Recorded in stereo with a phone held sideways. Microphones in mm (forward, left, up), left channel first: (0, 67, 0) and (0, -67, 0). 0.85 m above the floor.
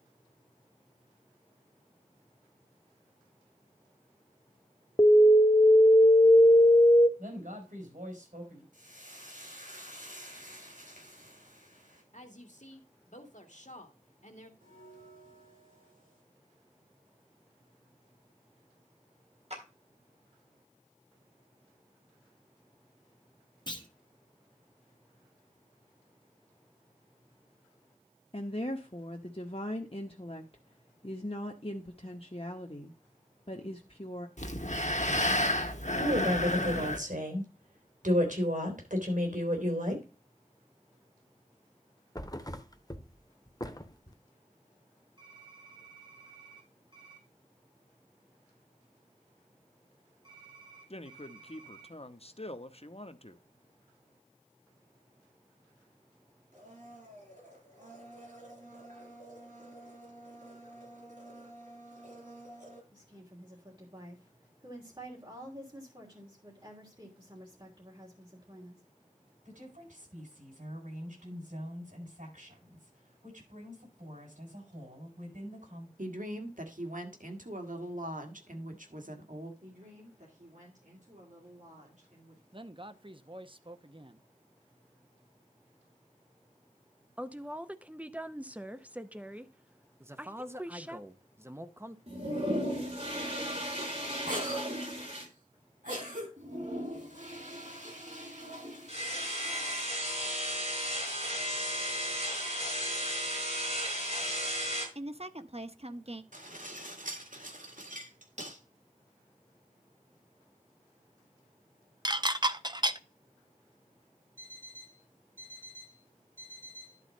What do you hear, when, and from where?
5.0 s an alarm: 25° left (ahead or behind), 0.7 m
7.2 s a man speaking: 85° right, 3 m
8.7 s frying: 80° right, 4 m
12.1 s a woman speaking: 65° left (ahead or behind), 1.6 m
14.6 s a bell: 85° right, 7.5 m
19.5 s a clap: 55° right (ahead or behind), 3.5 m
23.7 s a clunk: 35° left (ahead or behind), 1.6 m
28.3 s a woman speaking: 45° left (ahead or behind), 0.9 m
34.4 s breathing: 60° left (ahead or behind), 1.1 m
36.0 s a woman speaking: 80° right, 3.5 m
42.1 s a thud: 30° left (ahead or behind), 0.8 m
45.2 s typing on a keyboard: 35° right (ahead or behind), 3.5 m
50.9 s a man speaking: 50° left (ahead or behind), 0.8 m
56.5 s a blender: 70° right (ahead or behind), 3.5 m
62.9 s a woman speaking: 35° right (ahead or behind), 3 m
69.5 s a woman speaking: 75° right (ahead or behind), 9 m
76.0 s a woman speaking: 80° right, 1.6 m
79.6 s a woman speaking: 65° right (ahead or behind), 3 m
82.5 s a man speaking: 40° right (ahead or behind), 0.8 m
87.2 s a woman speaking: 10° right (ahead or behind), 0.7 m
90.0 s a man speaking: 20° right (ahead or behind), 0.8 m
92.1 s a toilet flushing: 55° right (ahead or behind), 4 m
94.2 s a cough: 85° right, 5.5 m
96.4 s a toilet flushing: 70° right (ahead or behind), 4 m
98.9 s hammering: 55° right (ahead or behind), 5 m
105.0 s a woman speaking: 50° right (ahead or behind), 0.7 m
106.3 s dishes clattering: 75° right (ahead or behind), 1.9 m
108.4 s cutlery clinking: 60° right (ahead or behind), 3 m
112.0 s dishes clattering: 30° right (ahead or behind), 0.5 m
114.4 s an alarm clock: 80° right, 6.5 m